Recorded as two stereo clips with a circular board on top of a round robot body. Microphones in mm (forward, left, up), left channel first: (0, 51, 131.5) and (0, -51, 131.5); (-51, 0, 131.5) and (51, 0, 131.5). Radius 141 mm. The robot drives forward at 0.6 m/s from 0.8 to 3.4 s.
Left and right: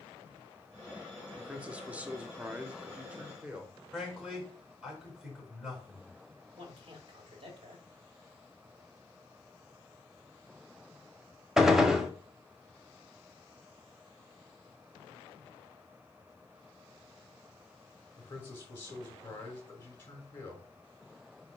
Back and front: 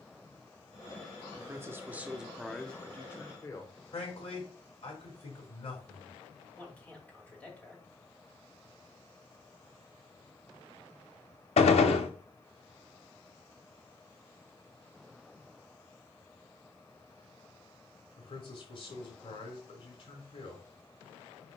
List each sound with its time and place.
1.4 s a man speaking: 20° right, 1.3 m; by 3.8 s 155° right, 1.3 m
3.9 s a man speaking: 170° right, 5.5 m
6.6 s a man speaking: 105° right, 2.5 m
11.6 s a gunshot: 175° right, 0.9 m
18.2 s a man speaking: 160° left, 5.5 m